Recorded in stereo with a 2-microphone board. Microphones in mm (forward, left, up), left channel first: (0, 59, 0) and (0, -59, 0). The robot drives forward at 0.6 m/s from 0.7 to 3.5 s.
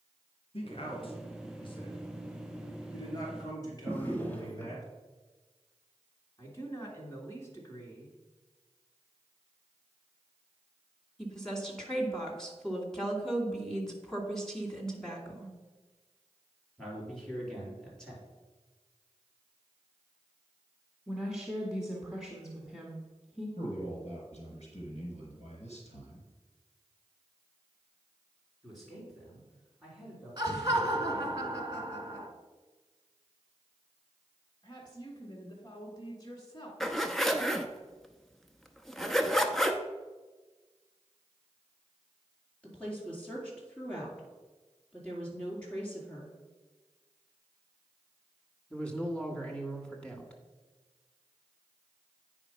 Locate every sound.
0.5 s a man speaking: 55° left (ahead or behind), 2 m; by 4.8 s 30° left (ahead or behind), 3 m
3.9 s a drawer: 15° left (ahead or behind), 1.8 m
6.4 s a man speaking: 25° left (ahead or behind), 2.5 m
11.2 s a woman speaking: 5° left (ahead or behind), 2 m
16.8 s a man speaking: 5° left (ahead or behind), 3.5 m
21.1 s a woman speaking: 5° right (ahead or behind), 1.4 m
23.6 s a man speaking: 65° left (ahead or behind), 4 m
28.6 s a man speaking: centre (ahead or behind), 3 m
30.4 s laughter: 30° right (ahead or behind), 2.5 m
34.6 s a woman speaking: 35° left (ahead or behind), 1.8 m
36.8 s a zipper: 5° left (ahead or behind), 0.8 m
42.6 s a woman speaking: 10° left (ahead or behind), 3.5 m
48.7 s a man speaking: 10° left (ahead or behind), 1.6 m